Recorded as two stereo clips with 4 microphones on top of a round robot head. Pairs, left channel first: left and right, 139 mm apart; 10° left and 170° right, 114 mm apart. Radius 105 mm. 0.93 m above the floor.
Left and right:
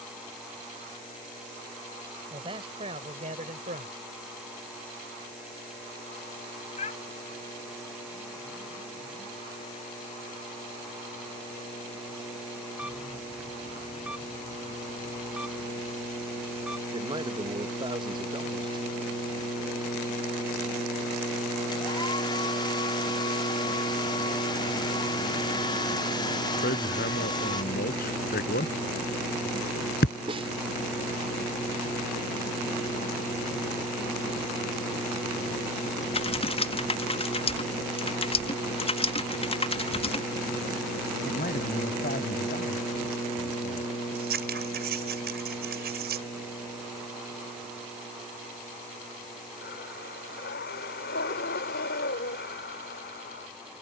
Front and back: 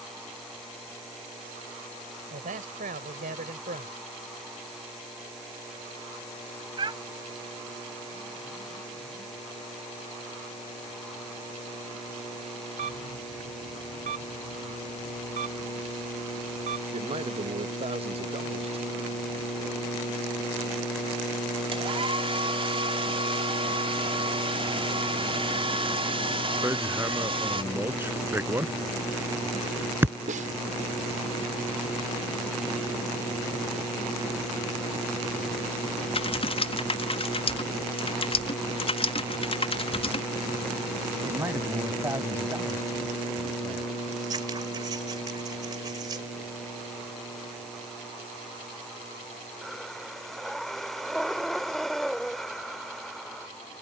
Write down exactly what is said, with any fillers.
A vast crowd was gathered in front. It might have been worth thousands of dollars. Third hammer on mulch, take one. It might have been worth thousands of dollars.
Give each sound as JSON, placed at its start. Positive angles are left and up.
{"t": 2.3, "sound": "a man speaking", "azimuth_deg": -155}
{"t": 6.8, "sound": "a child speaking", "azimuth_deg": 145}
{"t": 12.8, "sound": "a camera shutter", "azimuth_deg": -175}
{"t": 16.9, "sound": "a man speaking", "azimuth_deg": -145}
{"t": 21.7, "sound": "a hair dryer", "azimuth_deg": 155}
{"t": 26.6, "sound": "hammering", "azimuth_deg": 120}
{"t": 30.3, "sound": "a snare drum", "azimuth_deg": -150}
{"t": 36.1, "sound": "typing on a keyboard", "azimuth_deg": 45}
{"t": 41.2, "sound": "a man speaking", "azimuth_deg": 125}
{"t": 44.2, "sound": "scissors", "azimuth_deg": -105}
{"t": 49.6, "sound": "breathing", "azimuth_deg": 100}